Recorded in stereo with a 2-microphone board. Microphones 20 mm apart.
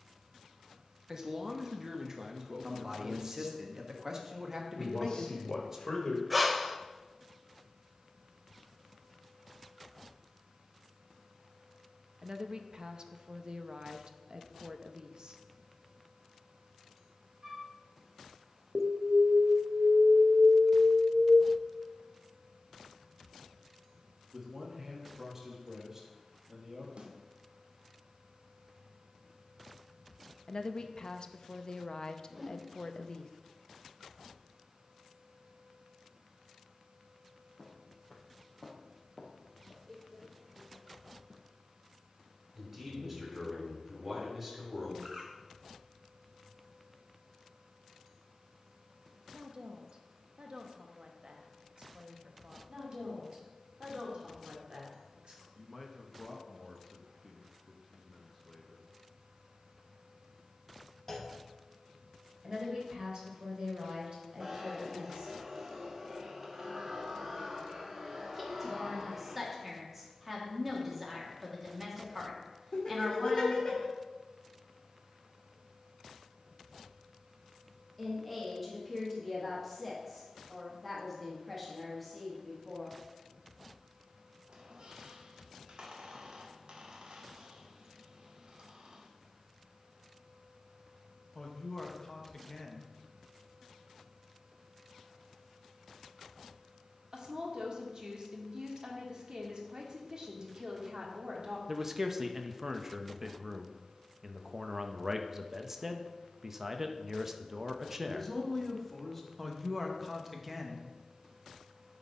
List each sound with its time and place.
1.1 s a man speaking: 20° right (ahead or behind), 0.7 m
2.6 s a man speaking: 20° right (ahead or behind), 1.2 m
4.8 s a man speaking: 50° left (ahead or behind), 1.7 m
6.3 s breathing: 10° right (ahead or behind), 0.7 m
12.2 s a woman speaking: 40° right (ahead or behind), 0.6 m
17.4 s a flute: 55° right (ahead or behind), 4 m
18.8 s an alarm: 40° right (ahead or behind), 0.8 m
24.3 s a man speaking: 15° right (ahead or behind), 1.5 m
27.0 s a snare drum: 70° right (ahead or behind), 0.9 m
30.5 s a woman speaking: 40° left (ahead or behind), 0.5 m
32.3 s a whoosh: 15° right (ahead or behind), 0.7 m
37.6 s footsteps: 15° left (ahead or behind), 2.5 m; by 41.4 s 35° right (ahead or behind), 1.7 m
42.5 s a man speaking: 10° right (ahead or behind), 3.5 m
45.0 s a bird: 55° right (ahead or behind), 1.8 m
49.3 s a woman speaking: 60° right (ahead or behind), 1.0 m
52.7 s a woman speaking: 60° right (ahead or behind), 2 m
55.6 s a man speaking: 5° right (ahead or behind), 0.9 m
61.1 s a clunk: 20° left (ahead or behind), 1.1 m
62.4 s a woman speaking: 45° right (ahead or behind), 3 m
64.4 s a zipper: 25° right (ahead or behind), 1.6 m
68.4 s a woman speaking: 15° right (ahead or behind), 1.9 m
72.7 s laughter: 60° left (ahead or behind), 1.6 m
78.0 s a woman speaking: 10° left (ahead or behind), 1.5 m
84.5 s a squeak: 60° right (ahead or behind), 1.1 m
91.3 s a man speaking: 35° left (ahead or behind), 1.1 m
97.1 s a woman speaking: 40° right (ahead or behind), 1.6 m
101.7 s a man speaking: 15° right (ahead or behind), 0.6 m
108.1 s a man speaking: 15° left (ahead or behind), 1.4 m
109.4 s a man speaking: 10° right (ahead or behind), 1.0 m